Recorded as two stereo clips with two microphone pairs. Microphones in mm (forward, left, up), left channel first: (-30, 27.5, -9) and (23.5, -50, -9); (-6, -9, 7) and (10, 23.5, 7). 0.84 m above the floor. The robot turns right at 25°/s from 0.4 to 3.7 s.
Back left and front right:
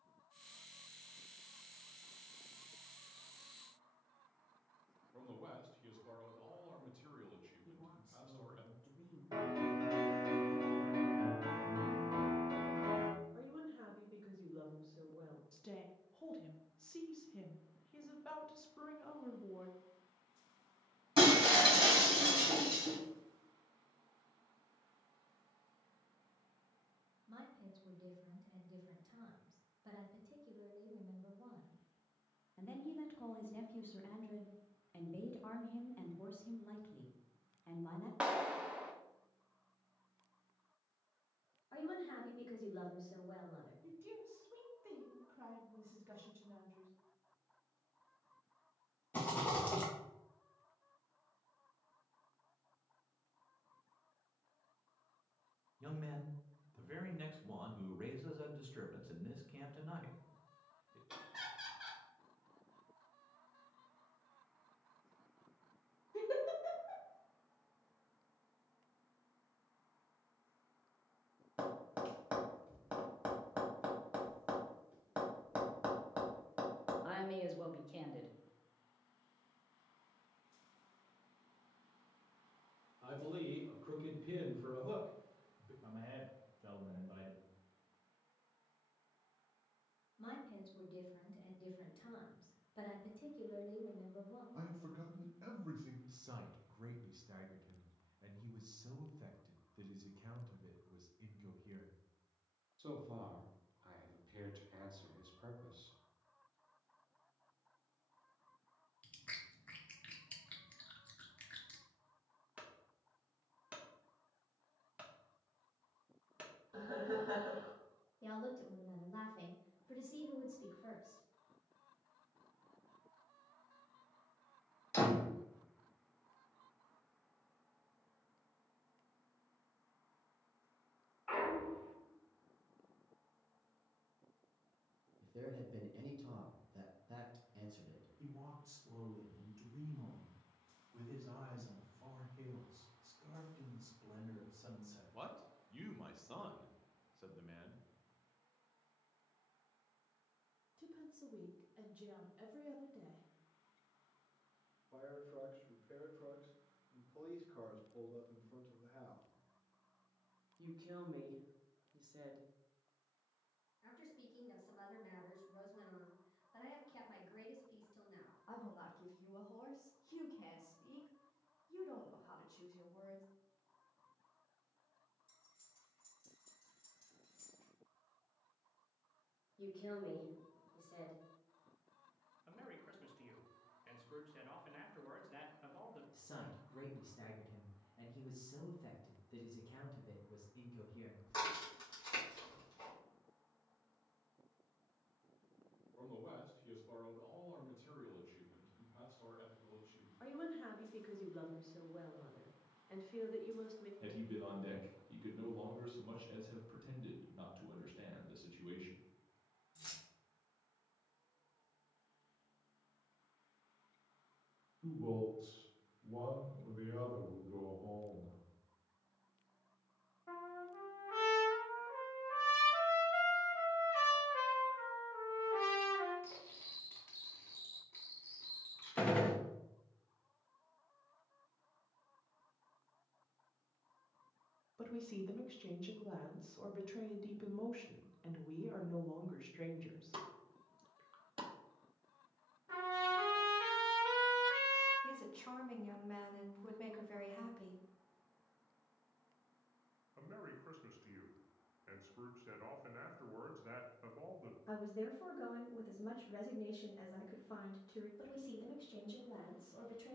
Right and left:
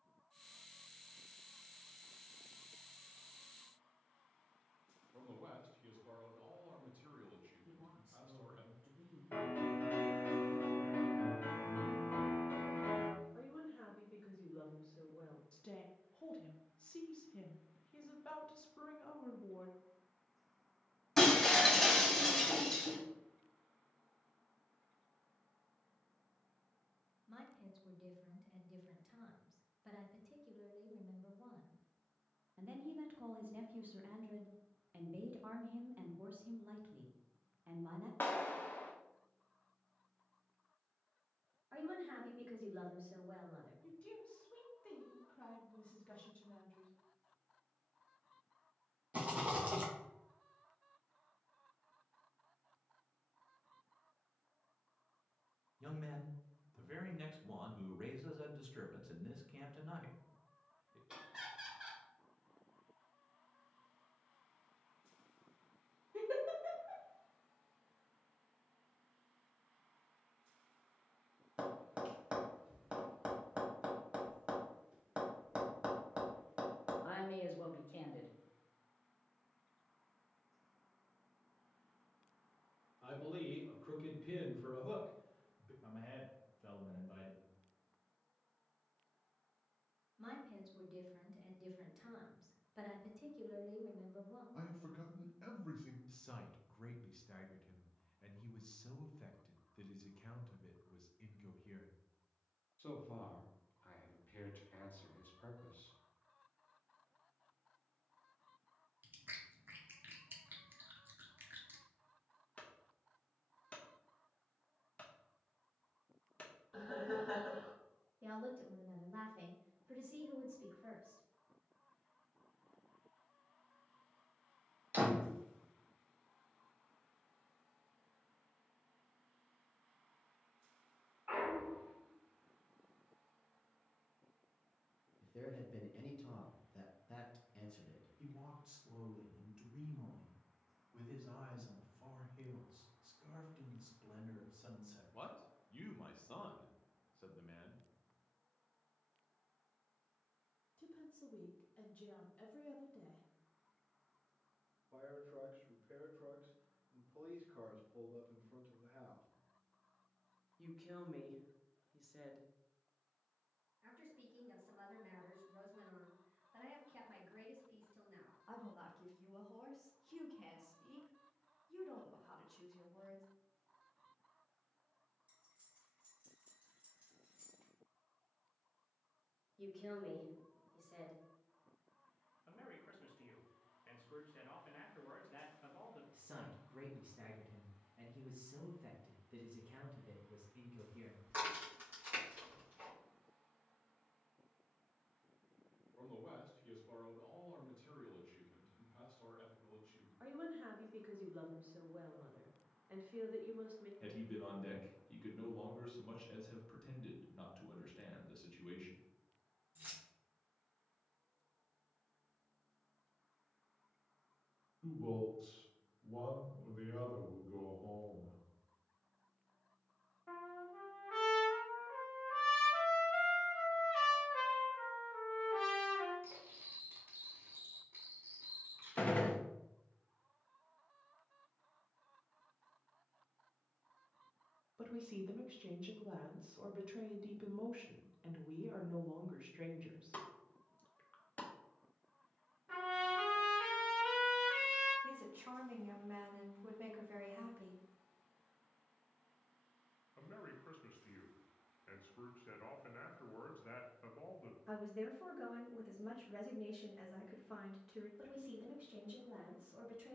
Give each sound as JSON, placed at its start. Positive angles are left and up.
{"t": 5.1, "sound": "a man speaking", "azimuth_deg": 20, "distance_m": 0.9}
{"t": 7.7, "sound": "a man speaking", "azimuth_deg": 55, "distance_m": 0.8}
{"t": 9.3, "sound": "a piano", "azimuth_deg": -100, "distance_m": 1.2}
{"t": 13.3, "sound": "a woman speaking", "azimuth_deg": -50, "distance_m": 0.9}
{"t": 15.5, "sound": "a woman speaking", "azimuth_deg": -160, "distance_m": 0.6}
{"t": 21.2, "sound": "breaking glass", "azimuth_deg": -40, "distance_m": 1.6}
{"t": 27.3, "sound": "a woman speaking", "azimuth_deg": -20, "distance_m": 0.8}
{"t": 32.6, "sound": "a woman speaking", "azimuth_deg": 60, "distance_m": 0.7}
{"t": 38.2, "sound": "a clap", "azimuth_deg": -135, "distance_m": 0.6}
{"t": 41.7, "sound": "a woman speaking", "azimuth_deg": 85, "distance_m": 1.4}
{"t": 43.8, "sound": "a woman speaking", "azimuth_deg": -100, "distance_m": 1.1}
{"t": 49.1, "sound": "a rattle", "azimuth_deg": 60, "distance_m": 0.8}
{"t": 55.8, "sound": "a man speaking", "azimuth_deg": 5, "distance_m": 0.8}
{"t": 61.1, "sound": "laughter", "azimuth_deg": 20, "distance_m": 1.1}
{"t": 66.1, "sound": "a giggle", "azimuth_deg": 75, "distance_m": 1.0}
{"t": 71.6, "sound": "tapping", "azimuth_deg": 15, "distance_m": 0.8}
{"t": 77.0, "sound": "a woman speaking", "azimuth_deg": -140, "distance_m": 0.9}
{"t": 83.0, "sound": "a man speaking", "azimuth_deg": -30, "distance_m": 1.5}
{"t": 85.8, "sound": "a man speaking", "azimuth_deg": -55, "distance_m": 0.7}
{"t": 90.2, "sound": "a woman speaking", "azimuth_deg": 140, "distance_m": 1.2}
{"t": 94.5, "sound": "a man speaking", "azimuth_deg": -20, "distance_m": 0.5}
{"t": 96.1, "sound": "a man speaking", "azimuth_deg": -45, "distance_m": 0.6}
{"t": 102.8, "sound": "a man speaking", "azimuth_deg": -85, "distance_m": 0.8}
{"t": 109.0, "sound": "chewing", "azimuth_deg": 50, "distance_m": 0.6}
{"t": 112.6, "sound": "a clunk", "azimuth_deg": -120, "distance_m": 0.8}
{"t": 116.7, "sound": "laughter", "azimuth_deg": -20, "distance_m": 1.8}
{"t": 118.2, "sound": "a woman speaking", "azimuth_deg": 75, "distance_m": 1.5}
{"t": 124.9, "sound": "a door slam", "azimuth_deg": 65, "distance_m": 1.0}
{"t": 131.3, "sound": "a clunk", "azimuth_deg": 40, "distance_m": 1.7}
{"t": 135.2, "sound": "a man speaking", "azimuth_deg": -50, "distance_m": 0.6}
{"t": 138.2, "sound": "a man speaking", "azimuth_deg": -5, "distance_m": 1.4}
{"t": 145.1, "sound": "a man speaking", "azimuth_deg": -135, "distance_m": 0.5}
{"t": 150.8, "sound": "a woman speaking", "azimuth_deg": -120, "distance_m": 0.9}
{"t": 154.9, "sound": "a man speaking", "azimuth_deg": 50, "distance_m": 1.0}
{"t": 160.6, "sound": "a woman speaking", "azimuth_deg": -25, "distance_m": 0.7}
{"t": 163.8, "sound": "a woman speaking", "azimuth_deg": 80, "distance_m": 1.3}
{"t": 168.5, "sound": "a woman speaking", "azimuth_deg": 155, "distance_m": 1.0}
{"t": 175.3, "sound": "cutlery clinking", "azimuth_deg": 110, "distance_m": 1.8}
{"t": 179.6, "sound": "a woman speaking", "azimuth_deg": 155, "distance_m": 1.2}
{"t": 182.5, "sound": "a man speaking", "azimuth_deg": -145, "distance_m": 0.9}
{"t": 186.1, "sound": "a man speaking", "azimuth_deg": 100, "distance_m": 0.9}
{"t": 191.3, "sound": "a crack", "azimuth_deg": 85, "distance_m": 2.0}
{"t": 196.0, "sound": "a man speaking", "azimuth_deg": 175, "distance_m": 1.2}
{"t": 200.2, "sound": "a woman speaking", "azimuth_deg": 45, "distance_m": 0.7}
{"t": 204.0, "sound": "a man speaking", "azimuth_deg": -45, "distance_m": 1.1}
{"t": 209.8, "sound": "keys jangling", "azimuth_deg": 80, "distance_m": 1.2}
{"t": 214.8, "sound": "a man speaking", "azimuth_deg": -45, "distance_m": 1.6}
{"t": 220.3, "sound": "a trumpet", "azimuth_deg": 170, "distance_m": 1.1}
{"t": 226.2, "sound": "cutlery clinking", "azimuth_deg": 60, "distance_m": 0.7}
{"t": 229.0, "sound": "a gunshot", "azimuth_deg": -160, "distance_m": 0.6}
{"t": 234.8, "sound": "a woman speaking", "azimuth_deg": 50, "distance_m": 0.7}
{"t": 240.1, "sound": "a pop", "azimuth_deg": -75, "distance_m": 0.5}
{"t": 242.7, "sound": "a trumpet", "azimuth_deg": -5, "distance_m": 1.5}
{"t": 245.0, "sound": "a woman speaking", "azimuth_deg": 45, "distance_m": 0.9}
{"t": 250.2, "sound": "a man speaking", "azimuth_deg": -100, "distance_m": 0.6}
{"t": 254.7, "sound": "a woman speaking", "azimuth_deg": 135, "distance_m": 0.8}
{"t": 258.2, "sound": "a woman speaking", "azimuth_deg": 100, "distance_m": 1.8}